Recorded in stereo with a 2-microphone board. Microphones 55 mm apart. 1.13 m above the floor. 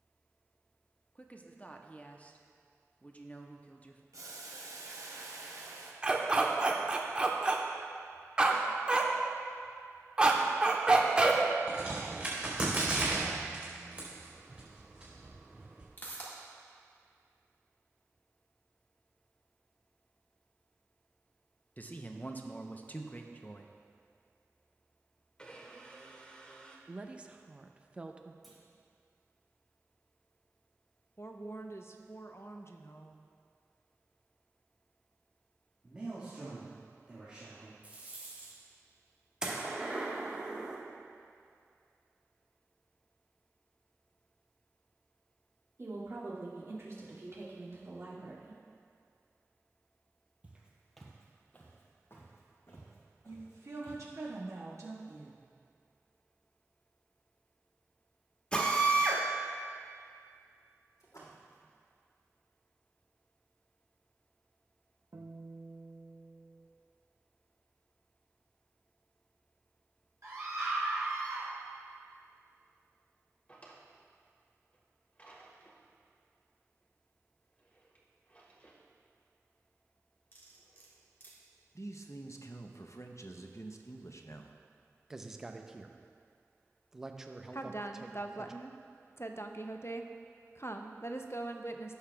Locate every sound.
1.1 s a woman speaking: 25° left (ahead or behind), 0.6 m
4.1 s boiling: 75° right (ahead or behind), 1.0 m
6.0 s a dog barking: 20° right (ahead or behind), 0.8 m
11.7 s a crack: 25° right (ahead or behind), 3 m
16.0 s a pop: 35° left (ahead or behind), 1.7 m
21.8 s a man speaking: 30° left (ahead or behind), 0.7 m
25.4 s a blender: 15° left (ahead or behind), 1.1 m
26.9 s a woman speaking: 20° right (ahead or behind), 0.5 m
28.4 s a clunk: 5° right (ahead or behind), 1.8 m
31.2 s a woman speaking: 55° left (ahead or behind), 0.6 m
35.8 s a man speaking: 20° right (ahead or behind), 1.8 m
37.8 s a rattle: 30° right (ahead or behind), 3 m
39.4 s a gunshot: 15° right (ahead or behind), 1.4 m
45.8 s a woman speaking: 55° right (ahead or behind), 2.5 m
50.4 s footsteps: 30° right (ahead or behind), 1.6 m; by 54.0 s 65° left (ahead or behind), 5 m
53.2 s a woman speaking: 70° right (ahead or behind), 1.6 m
58.5 s a drill: 20° left (ahead or behind), 1.6 m
61.0 s a splash: 85° left, 2 m
65.1 s a guitar: 70° right (ahead or behind), 0.8 m
70.2 s a scream: 60° right (ahead or behind), 2 m
73.5 s a drawer: 25° left (ahead or behind), 1.3 m
80.3 s cutlery clinking: 35° left (ahead or behind), 1.6 m
81.8 s a man speaking: 65° left (ahead or behind), 0.7 m
85.1 s a man speaking: 5° right (ahead or behind), 0.6 m
87.5 s a woman speaking: 50° left (ahead or behind), 0.5 m